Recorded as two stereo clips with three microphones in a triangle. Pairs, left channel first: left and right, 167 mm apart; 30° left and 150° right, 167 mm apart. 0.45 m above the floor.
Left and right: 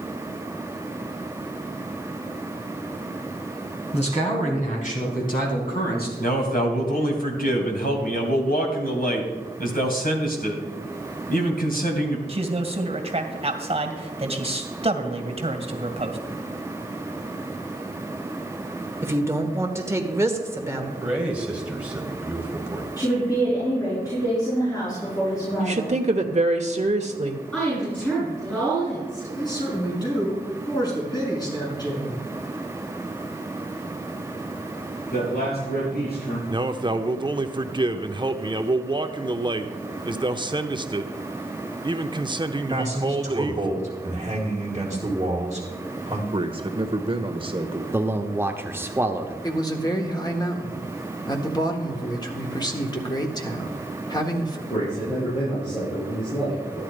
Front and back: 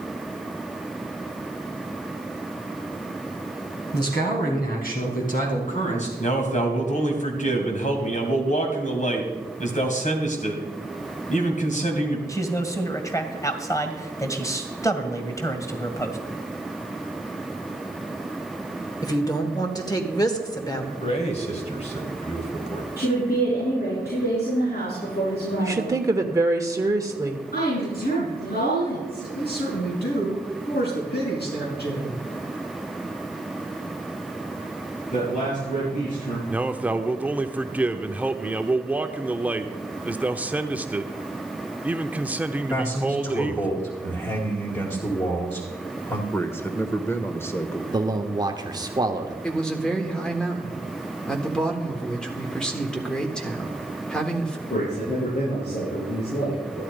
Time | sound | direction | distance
3.9 | a man speaking | 40° left | 4 m
6.2 | a man speaking | 65° left | 2.5 m
12.3 | a man speaking | 40° right | 1.9 m
19.0 | a woman speaking | 25° right | 1.6 m
21.0 | a man speaking | 10° right | 3 m
23.0 | a woman speaking | 25° left | 6.5 m
25.6 | a woman speaking | 90° right | 1.0 m
27.5 | a woman speaking | 10° left | 6.5 m
29.4 | a man speaking | 25° left | 5 m
35.1 | a man speaking | 70° left | 6.5 m
36.5 | a man speaking | 80° right | 0.7 m
42.7 | a man speaking | 30° right | 2 m
46.3 | a man speaking | 40° right | 1.2 m
47.9 | a man speaking | 145° right | 1.1 m
49.4 | a man speaking | 110° left | 1.5 m
54.7 | a man speaking | 40° left | 7.5 m